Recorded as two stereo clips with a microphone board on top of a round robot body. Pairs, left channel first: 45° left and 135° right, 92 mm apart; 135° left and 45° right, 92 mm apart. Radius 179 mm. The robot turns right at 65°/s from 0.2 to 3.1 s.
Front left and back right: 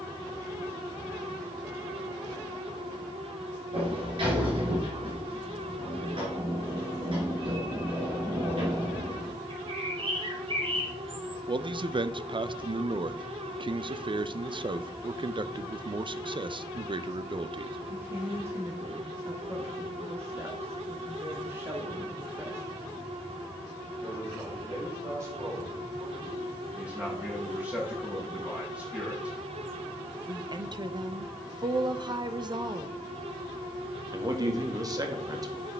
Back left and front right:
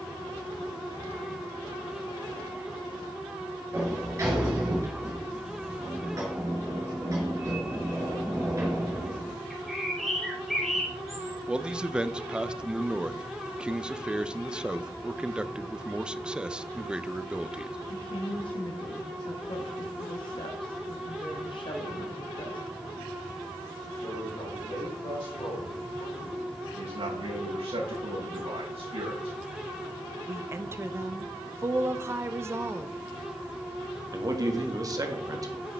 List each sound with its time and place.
3.7 s a sliding door: 105° right, 2.5 m
9.5 s a bird: 135° right, 2 m
11.5 s a man speaking: 125° right, 0.6 m
17.9 s a woman speaking: 165° left, 1.4 m
24.0 s a man speaking: 165° left, 4.5 m
26.8 s a man speaking: 60° right, 4.5 m
30.3 s a woman speaking: 105° right, 0.8 m
34.1 s a man speaking: 90° right, 1.7 m